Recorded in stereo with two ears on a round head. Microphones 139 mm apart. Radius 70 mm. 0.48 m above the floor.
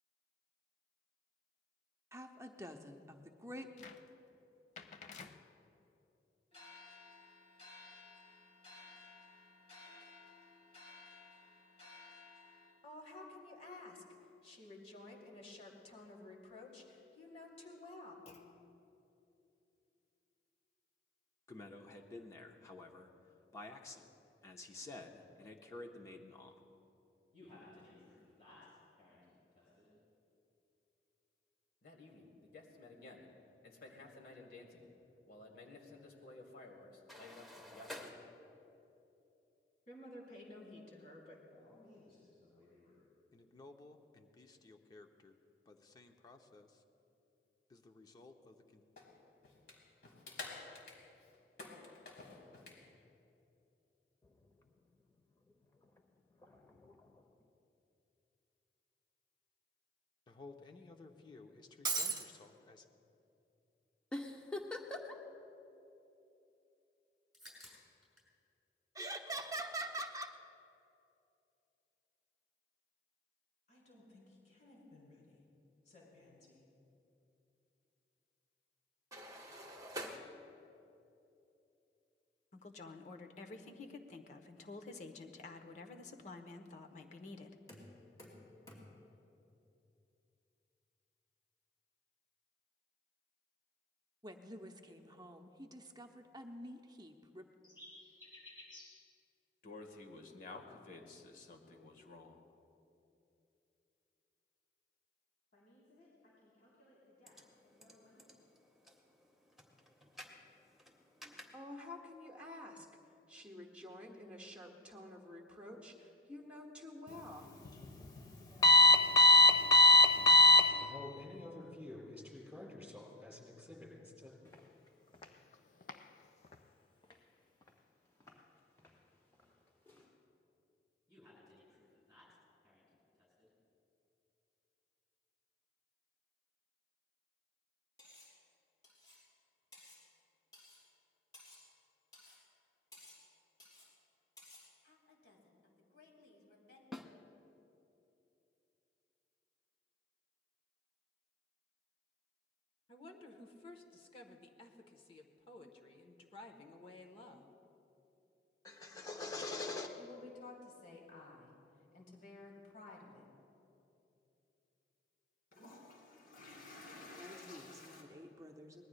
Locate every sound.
2.1 s a woman speaking: 20° right (ahead or behind), 0.7 m
3.8 s a cupboard door: 45° left (ahead or behind), 0.8 m
6.5 s a bell: 40° left (ahead or behind), 5.5 m
12.8 s a woman speaking: 40° left (ahead or behind), 2.5 m
18.2 s a clunk: 40° left (ahead or behind), 1.1 m
21.5 s a man speaking: 20° left (ahead or behind), 0.9 m
27.3 s a man speaking: 35° left (ahead or behind), 5 m
31.8 s a man speaking: 65° left (ahead or behind), 2.5 m
37.1 s a sliding door: centre (ahead or behind), 1.3 m
39.9 s a woman speaking: 45° left (ahead or behind), 3.5 m
41.5 s a man speaking: 40° left (ahead or behind), 5.5 m
43.3 s a man speaking: 25° left (ahead or behind), 0.8 m
49.0 s a clap: 70° left (ahead or behind), 3.5 m
54.2 s a splash: 15° left (ahead or behind), 1.0 m
60.3 s a man speaking: 30° left (ahead or behind), 0.9 m
61.9 s breaking glass: 25° right (ahead or behind), 0.9 m
64.1 s a giggle: 5° left (ahead or behind), 0.8 m
67.3 s a crack: centre (ahead or behind), 5.5 m
69.0 s laughter: 20° right (ahead or behind), 0.8 m
73.7 s a woman speaking: 50° left (ahead or behind), 6.5 m
79.1 s a sliding door: 20° right (ahead or behind), 1.2 m
82.5 s a woman speaking: 45° left (ahead or behind), 1.1 m
87.7 s knocking: 20° left (ahead or behind), 3.5 m
94.2 s a woman speaking: 25° right (ahead or behind), 0.8 m
97.6 s a bird: 30° left (ahead or behind), 3.5 m
99.6 s a man speaking: 55° left (ahead or behind), 1.6 m
105.5 s a woman speaking: 60° left (ahead or behind), 3.5 m
107.3 s typing on a keyboard: centre (ahead or behind), 1.5 m
111.5 s a woman speaking: 5° right (ahead or behind), 1.5 m
117.1 s an alarm clock: 25° left (ahead or behind), 1.3 m
120.8 s a man speaking: 10° right (ahead or behind), 4.5 m
124.5 s footsteps: 20° left (ahead or behind), 1.8 m; by 130.1 s 15° left (ahead or behind), 5 m
131.1 s a man speaking: centre (ahead or behind), 4.5 m
138.0 s cutlery clinking: 25° left (ahead or behind), 6 m
144.8 s a woman speaking: 70° left (ahead or behind), 3.5 m
146.9 s a snare drum: centre (ahead or behind), 0.8 m
152.9 s a woman speaking: 35° left (ahead or behind), 1.3 m
158.7 s a drill: 20° left (ahead or behind), 0.9 m
160.0 s a woman speaking: 50° left (ahead or behind), 3 m
165.5 s a toilet flushing: 60° left (ahead or behind), 3 m
167.2 s a woman speaking: 20° right (ahead or behind), 1.0 m